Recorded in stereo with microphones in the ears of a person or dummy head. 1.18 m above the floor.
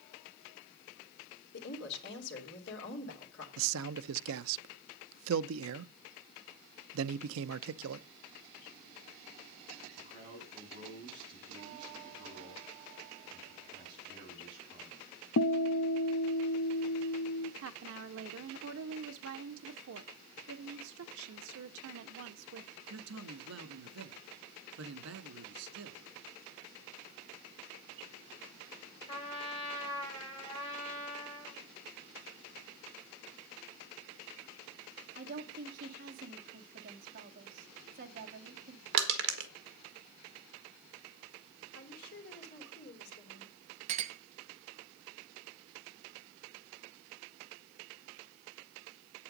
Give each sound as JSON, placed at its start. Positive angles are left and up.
{"t": 1.5, "sound": "a woman speaking", "side_deg": 60, "distance_m": 3.0}
{"t": 3.6, "sound": "a man speaking", "side_deg": -75, "distance_m": 0.6}
{"t": 10.0, "sound": "a man speaking", "side_deg": -25, "distance_m": 8.0}
{"t": 15.4, "sound": "a guitar", "side_deg": 70, "distance_m": 0.5}
{"t": 17.6, "sound": "a woman speaking", "side_deg": -75, "distance_m": 0.7}
{"t": 22.9, "sound": "a man speaking", "side_deg": -90, "distance_m": 1.7}
{"t": 29.1, "sound": "a trumpet", "side_deg": 25, "distance_m": 4.0}
{"t": 35.1, "sound": "a woman speaking", "side_deg": -50, "distance_m": 1.8}
{"t": 38.9, "sound": "crushing", "side_deg": -65, "distance_m": 1.7}
{"t": 41.7, "sound": "a woman speaking", "side_deg": 50, "distance_m": 3.5}
{"t": 43.9, "sound": "a clink", "side_deg": -40, "distance_m": 0.7}